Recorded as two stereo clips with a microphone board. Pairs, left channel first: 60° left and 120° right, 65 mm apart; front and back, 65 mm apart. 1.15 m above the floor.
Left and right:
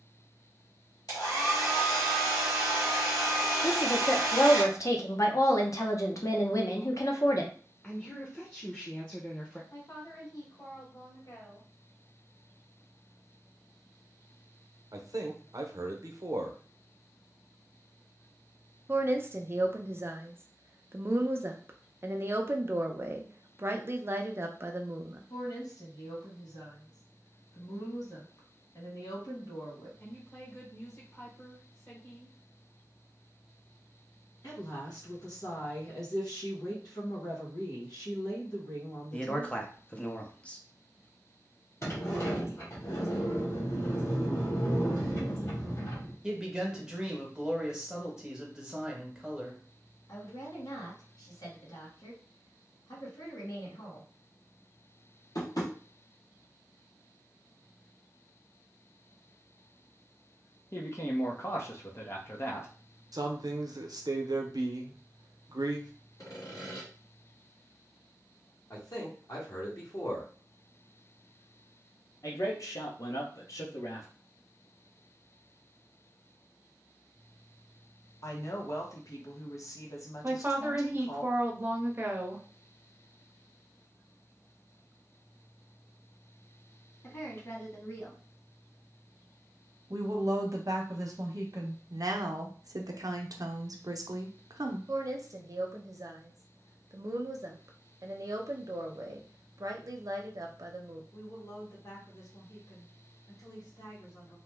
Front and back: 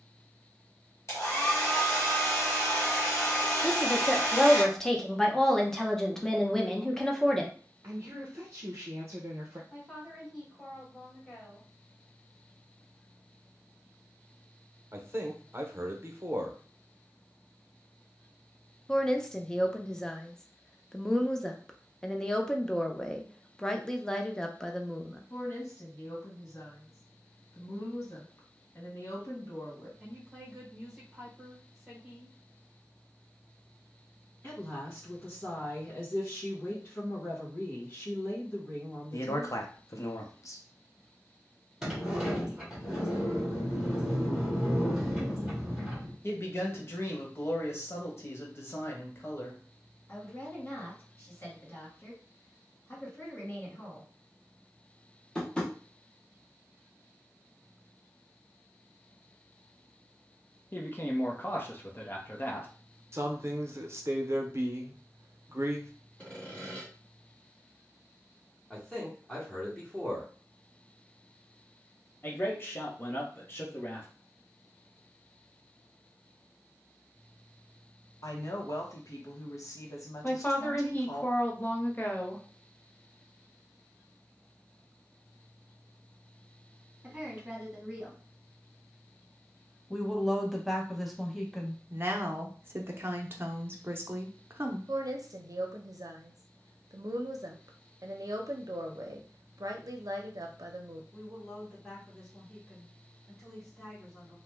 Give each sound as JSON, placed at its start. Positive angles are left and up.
{"t": 1.1, "sound": "a hair dryer", "azimuth_deg": 45, "distance_m": 1.4}
{"t": 3.6, "sound": "a woman speaking", "azimuth_deg": 85, "distance_m": 0.7}
{"t": 7.8, "sound": "a woman speaking", "azimuth_deg": 135, "distance_m": 0.6}
{"t": 9.7, "sound": "a woman speaking", "azimuth_deg": 90, "distance_m": 1.4}
{"t": 14.9, "sound": "a man speaking", "azimuth_deg": -130, "distance_m": 0.8}
{"t": 18.9, "sound": "a woman speaking", "azimuth_deg": -75, "distance_m": 0.5}
{"t": 25.3, "sound": "a woman speaking", "azimuth_deg": 45, "distance_m": 1.6}
{"t": 30.0, "sound": "a woman speaking", "azimuth_deg": 100, "distance_m": 1.0}
{"t": 34.4, "sound": "a woman speaking", "azimuth_deg": 50, "distance_m": 1.8}
{"t": 39.1, "sound": "a man speaking", "azimuth_deg": -10, "distance_m": 0.7}
{"t": 41.8, "sound": "a sliding door", "azimuth_deg": 100, "distance_m": 1.6}
{"t": 46.2, "sound": "a man speaking", "azimuth_deg": -40, "distance_m": 1.2}
{"t": 50.1, "sound": "a woman speaking", "azimuth_deg": 55, "distance_m": 1.9}
{"t": 55.4, "sound": "tapping", "azimuth_deg": 80, "distance_m": 1.0}
{"t": 60.7, "sound": "a man speaking", "azimuth_deg": 40, "distance_m": 0.7}
{"t": 63.1, "sound": "a man speaking", "azimuth_deg": -130, "distance_m": 0.7}
{"t": 66.2, "sound": "sawing", "azimuth_deg": 65, "distance_m": 1.5}
{"t": 68.7, "sound": "a man speaking", "azimuth_deg": 80, "distance_m": 1.5}
{"t": 72.2, "sound": "a man speaking", "azimuth_deg": 50, "distance_m": 0.9}
{"t": 78.2, "sound": "a woman speaking", "azimuth_deg": 30, "distance_m": 0.8}
{"t": 80.2, "sound": "a woman speaking", "azimuth_deg": -60, "distance_m": 0.7}
{"t": 87.0, "sound": "a woman speaking", "azimuth_deg": 110, "distance_m": 1.4}
{"t": 89.9, "sound": "a woman speaking", "azimuth_deg": -90, "distance_m": 0.8}
{"t": 91.9, "sound": "a woman speaking", "azimuth_deg": -125, "distance_m": 0.6}
{"t": 94.9, "sound": "a woman speaking", "azimuth_deg": -150, "distance_m": 0.6}
{"t": 101.1, "sound": "a woman speaking", "azimuth_deg": 85, "distance_m": 1.5}